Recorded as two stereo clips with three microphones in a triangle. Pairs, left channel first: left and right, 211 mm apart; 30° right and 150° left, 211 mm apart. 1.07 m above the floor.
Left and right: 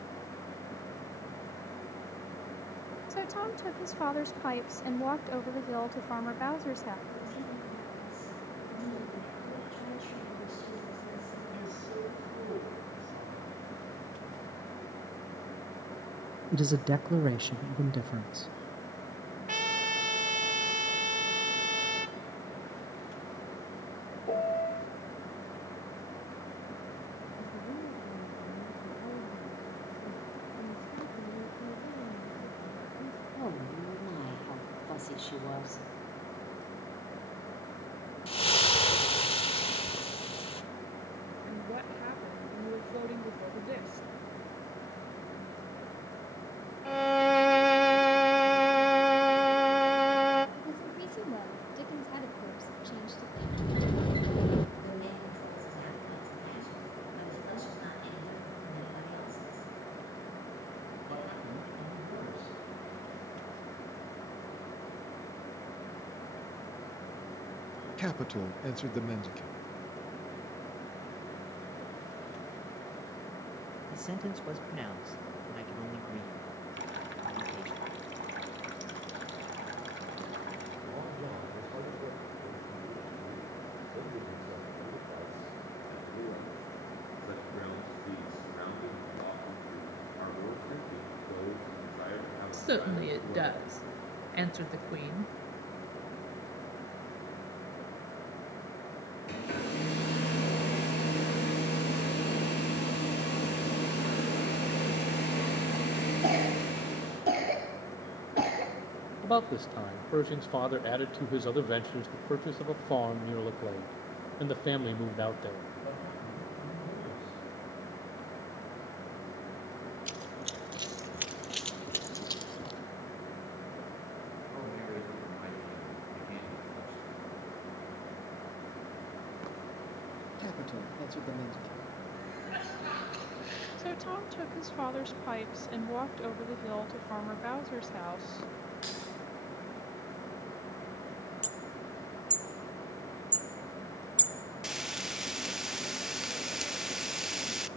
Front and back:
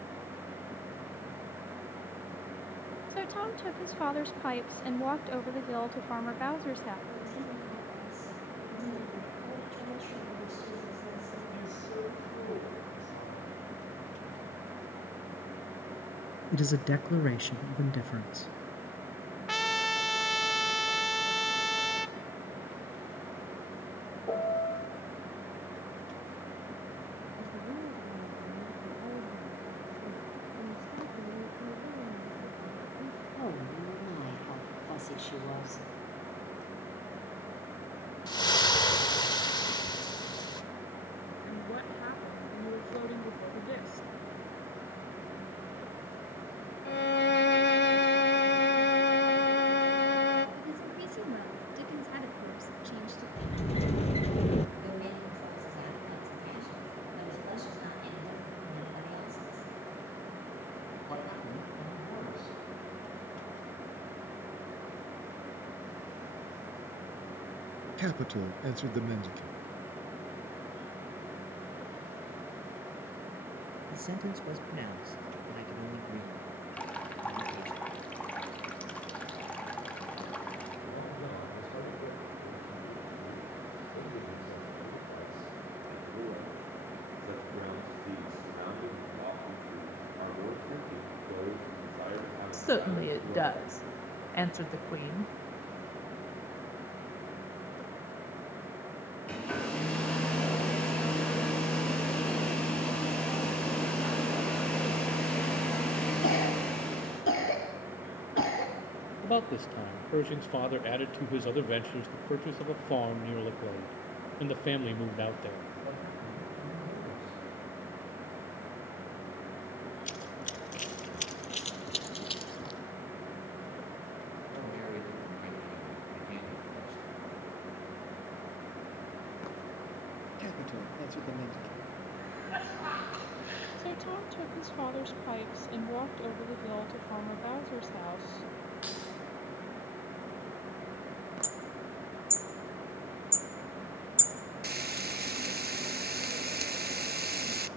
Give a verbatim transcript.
So Tom took his father's pipes and walked over the hill to Farmer Bowser's house. It is a declaration of indifference. She was. And what happened when you were floating before the disc? With his increasing wealth, Dickens had, of course, changed to theatre. There were many places out of classification, but his place was not any different from anybody else's. What happened on the horse? Capital, answered the mendicant. The sentence was pronounced, and I could only greet him on occasion. Such grounds, these surrounded with lofty trees, are more tempting to those who desire to have a Certainly it does, answered the Queen. About this time, Pershing's father added to his other ventures the purchase of a farm near Laclede, and the family moved out there. What happened on the horse? Oh, Mary, look at my hand. I can't get touched. Capital, answered the mendicant. So Tom took his father's pipes and walked over the hill to Farmer Bowser's house.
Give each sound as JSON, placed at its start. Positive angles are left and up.
{"t": 3.1, "sound": "a woman speaking", "azimuth_deg": 40, "distance_m": 0.5}
{"t": 7.1, "sound": "a woman speaking", "azimuth_deg": 90, "distance_m": 5.5}
{"t": 11.5, "sound": "a man speaking", "azimuth_deg": -60, "distance_m": 6.5}
{"t": 16.5, "sound": "a man speaking", "azimuth_deg": -20, "distance_m": 0.6}
{"t": 19.5, "sound": "a trumpet", "azimuth_deg": -120, "distance_m": 1.0}
{"t": 24.3, "sound": "a piano", "azimuth_deg": 40, "distance_m": 1.7}
{"t": 27.4, "sound": "a woman speaking", "azimuth_deg": 115, "distance_m": 1.1}
{"t": 33.4, "sound": "a woman speaking", "azimuth_deg": 25, "distance_m": 2.5}
{"t": 38.3, "sound": "a splash", "azimuth_deg": 35, "distance_m": 1.0}
{"t": 41.5, "sound": "a woman speaking", "azimuth_deg": -50, "distance_m": 1.5}
{"t": 46.9, "sound": "a violin", "azimuth_deg": 0, "distance_m": 0.6}
{"t": 50.6, "sound": "a woman speaking", "azimuth_deg": 160, "distance_m": 1.9}
{"t": 53.4, "sound": "a sliding door", "azimuth_deg": 25, "distance_m": 1.1}
{"t": 54.8, "sound": "a woman speaking", "azimuth_deg": 110, "distance_m": 8.5}
{"t": 61.1, "sound": "a man speaking", "azimuth_deg": -100, "distance_m": 9.5}
{"t": 68.0, "sound": "a man speaking", "azimuth_deg": 175, "distance_m": 0.6}
{"t": 73.9, "sound": "a man speaking", "azimuth_deg": -175, "distance_m": 1.2}
{"t": 76.7, "sound": "dripping", "azimuth_deg": -115, "distance_m": 2.0}
{"t": 80.9, "sound": "a man speaking", "azimuth_deg": -30, "distance_m": 3.5}
{"t": 85.8, "sound": "a man speaking", "azimuth_deg": 105, "distance_m": 3.5}
{"t": 92.5, "sound": "a woman speaking", "azimuth_deg": -105, "distance_m": 1.1}
{"t": 99.3, "sound": "a hair dryer", "azimuth_deg": 55, "distance_m": 6.0}
{"t": 106.2, "sound": "a cough", "azimuth_deg": -50, "distance_m": 2.5}
{"t": 109.2, "sound": "a man speaking", "azimuth_deg": 20, "distance_m": 1.2}
{"t": 115.8, "sound": "a man speaking", "azimuth_deg": 125, "distance_m": 4.5}
{"t": 120.1, "sound": "running footsteps", "azimuth_deg": -65, "distance_m": 1.4}
{"t": 124.5, "sound": "a man speaking", "azimuth_deg": -170, "distance_m": 8.0}
{"t": 130.4, "sound": "a man speaking", "azimuth_deg": 20, "distance_m": 2.0}
{"t": 132.2, "sound": "a cough", "azimuth_deg": -130, "distance_m": 8.5}
{"t": 133.8, "sound": "a woman speaking", "azimuth_deg": 5, "distance_m": 0.8}
{"t": 138.8, "sound": "keys jangling", "azimuth_deg": 70, "distance_m": 9.0}
{"t": 141.4, "sound": "hammering", "azimuth_deg": -130, "distance_m": 0.6}
{"t": 144.6, "sound": "frying", "azimuth_deg": -175, "distance_m": 0.7}